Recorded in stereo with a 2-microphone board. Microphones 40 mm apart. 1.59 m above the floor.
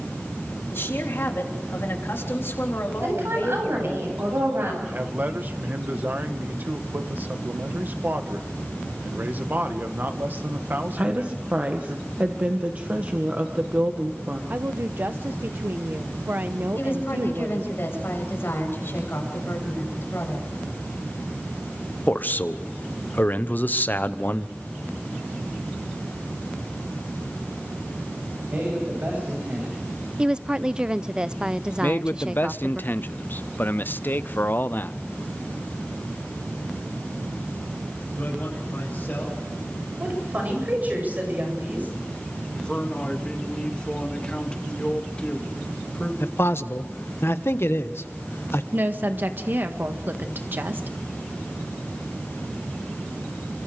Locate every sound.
0.7 s a woman speaking: 65° left (ahead or behind), 3.5 m
3.0 s a woman speaking: 70° right (ahead or behind), 8.5 m
4.8 s a man speaking: 50° right (ahead or behind), 1.6 m
11.0 s a woman speaking: 40° right (ahead or behind), 1.5 m
14.5 s a woman speaking: 50° right (ahead or behind), 0.8 m
16.8 s a woman speaking: 60° left (ahead or behind), 7.5 m
22.1 s a man speaking: 45° left (ahead or behind), 1.0 m
28.5 s a man speaking: 40° right (ahead or behind), 7.5 m
30.2 s a woman speaking: 20° right (ahead or behind), 0.5 m
31.8 s a man speaking: 50° left (ahead or behind), 0.6 m
38.2 s a man speaking: 35° left (ahead or behind), 7.5 m
40.0 s a woman speaking: 40° right (ahead or behind), 8 m
42.5 s a man speaking: 25° left (ahead or behind), 3 m
46.2 s a man speaking: 70° left (ahead or behind), 1.2 m
48.7 s a woman speaking: 55° right (ahead or behind), 1.8 m